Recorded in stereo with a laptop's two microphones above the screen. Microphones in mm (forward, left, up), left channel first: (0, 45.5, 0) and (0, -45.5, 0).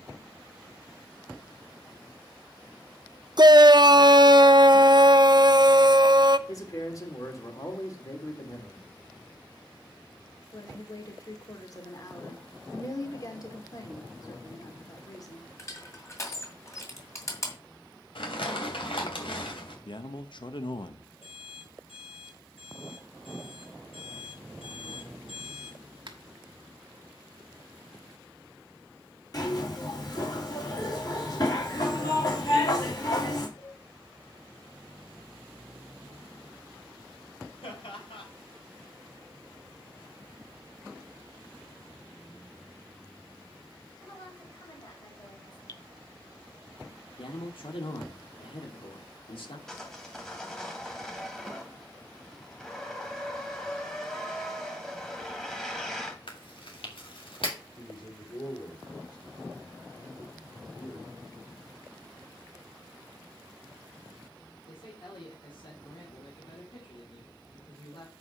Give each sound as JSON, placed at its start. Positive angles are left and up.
{"t": 3.4, "sound": "a shout", "side_deg": -55, "distance_m": 0.7}
{"t": 6.5, "sound": "a man speaking", "side_deg": 40, "distance_m": 2.5}
{"t": 10.5, "sound": "a woman speaking", "side_deg": 40, "distance_m": 2.5}
{"t": 15.6, "sound": "crushing", "side_deg": 35, "distance_m": 2.0}
{"t": 18.1, "sound": "crumpling", "side_deg": 75, "distance_m": 2.5}
{"t": 19.9, "sound": "a man speaking", "side_deg": 60, "distance_m": 0.9}
{"t": 21.2, "sound": "an alarm clock", "side_deg": 80, "distance_m": 4.0}
{"t": 26.1, "sound": "a finger snap", "side_deg": -65, "distance_m": 1.3}
{"t": 29.3, "sound": "a zipper", "side_deg": 45, "distance_m": 2.5}
{"t": 33.6, "sound": "a cowbell", "side_deg": 45, "distance_m": 6.0}
{"t": 37.6, "sound": "laughter", "side_deg": 80, "distance_m": 6.0}
{"t": 44.0, "sound": "a woman speaking", "side_deg": 55, "distance_m": 4.5}
{"t": 45.7, "sound": "dripping", "side_deg": 45, "distance_m": 0.9}
{"t": 47.2, "sound": "a man speaking", "side_deg": 70, "distance_m": 2.0}
{"t": 49.7, "sound": "sawing", "side_deg": 5, "distance_m": 2.0}
{"t": 56.3, "sound": "chewing", "side_deg": 70, "distance_m": 2.0}
{"t": 57.8, "sound": "a man speaking", "side_deg": 50, "distance_m": 4.0}
{"t": 64.7, "sound": "a man speaking", "side_deg": 65, "distance_m": 3.0}